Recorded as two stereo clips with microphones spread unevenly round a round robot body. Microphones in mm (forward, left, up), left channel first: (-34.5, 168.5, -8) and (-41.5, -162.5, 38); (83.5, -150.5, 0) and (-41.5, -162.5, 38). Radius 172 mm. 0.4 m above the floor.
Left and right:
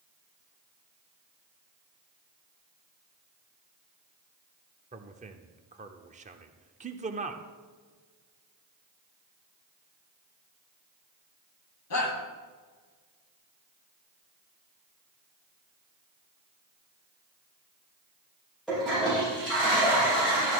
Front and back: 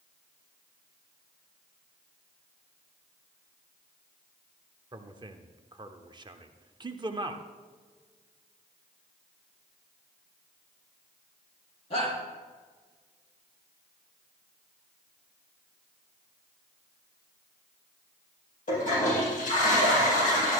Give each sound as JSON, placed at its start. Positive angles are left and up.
{"t": 4.9, "sound": "a man speaking", "azimuth_deg": -145, "distance_m": 1.0}
{"t": 11.9, "sound": "a shout", "azimuth_deg": 50, "distance_m": 3.0}
{"t": 18.7, "sound": "a toilet flushing", "azimuth_deg": 0, "distance_m": 6.0}